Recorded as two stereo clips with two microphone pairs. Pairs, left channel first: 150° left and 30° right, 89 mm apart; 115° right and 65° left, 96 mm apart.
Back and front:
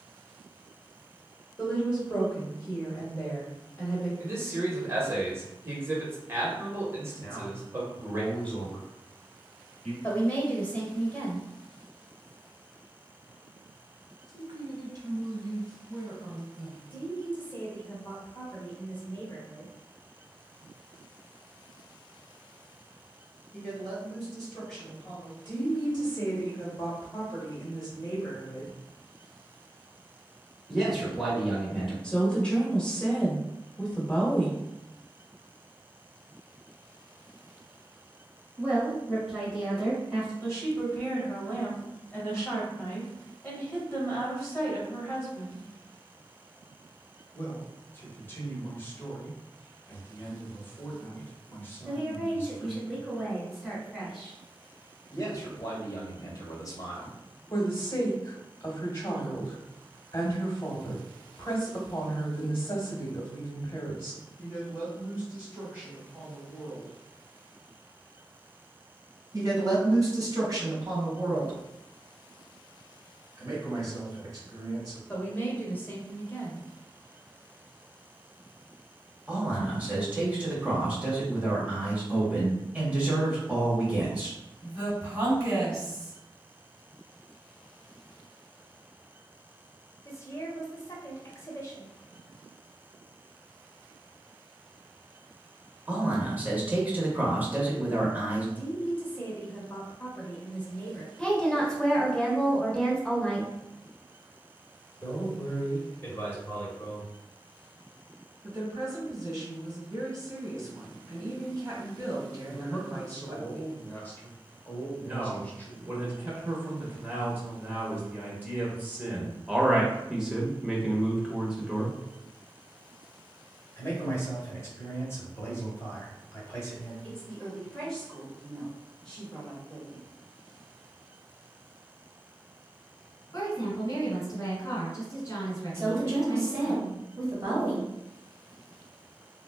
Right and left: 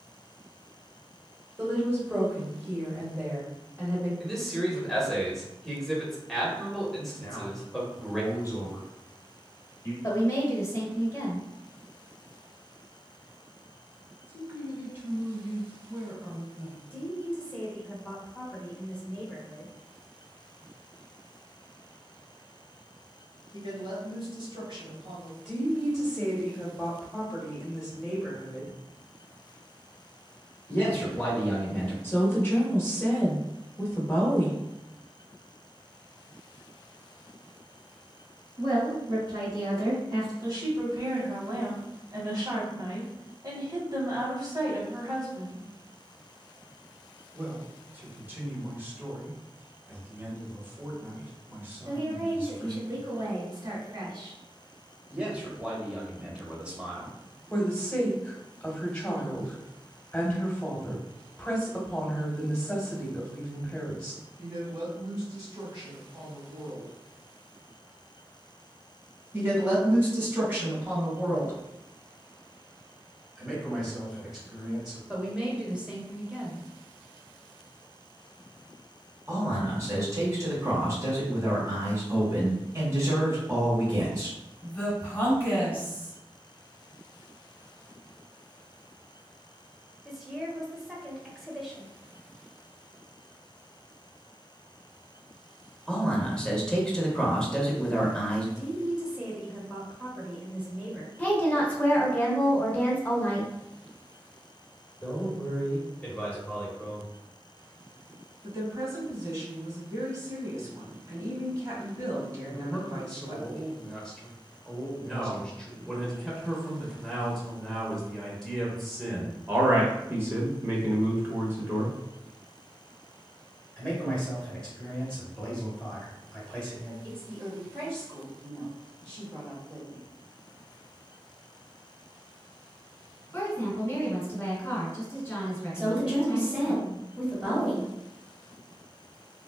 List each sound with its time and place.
1.6 s a woman speaking: 110° left, 1.5 m
4.2 s a man speaking: 30° right, 1.0 m
7.2 s a man speaking: 145° right, 1.2 m
10.0 s a woman speaking: 150° right, 1.1 m
14.3 s a woman speaking: straight ahead, 1.5 m
16.9 s a woman speaking: 175° right, 1.3 m
23.5 s a woman speaking: 65° left, 1.8 m
25.4 s a woman speaking: 160° left, 1.6 m
30.7 s a man speaking: 115° right, 1.3 m
32.0 s a woman speaking: 140° right, 1.0 m
38.6 s a woman speaking: 50° left, 1.6 m
40.4 s a woman speaking: 80° left, 1.6 m
47.3 s a man speaking: 110° left, 1.0 m
51.9 s a woman speaking: 55° left, 1.7 m
55.1 s a man speaking: 140° left, 1.0 m
57.5 s a woman speaking: 170° left, 1.5 m
64.4 s a woman speaking: 35° left, 1.7 m
69.3 s a woman speaking: 5° left, 1.6 m
73.4 s a man speaking: 15° right, 1.3 m
75.1 s a woman speaking: 130° left, 0.9 m
79.3 s a man speaking: 35° left, 1.7 m
84.6 s a woman speaking: 60° right, 1.3 m
90.0 s a woman speaking: 150° left, 0.9 m
95.9 s a man speaking: 50° right, 0.8 m
98.5 s a woman speaking: 130° left, 1.0 m
101.2 s a woman speaking: 150° right, 0.8 m
105.0 s a man speaking: straight behind, 1.1 m
108.4 s a woman speaking: 20° left, 1.9 m
112.5 s a man speaking: 175° left, 0.9 m
115.0 s a man speaking: 30° right, 1.1 m
119.5 s a man speaking: 45° left, 0.9 m
123.8 s a man speaking: straight behind, 1.5 m
127.0 s a woman speaking: 80° left, 1.5 m
133.3 s a woman speaking: straight behind, 1.5 m
135.7 s a woman speaking: 5° right, 1.6 m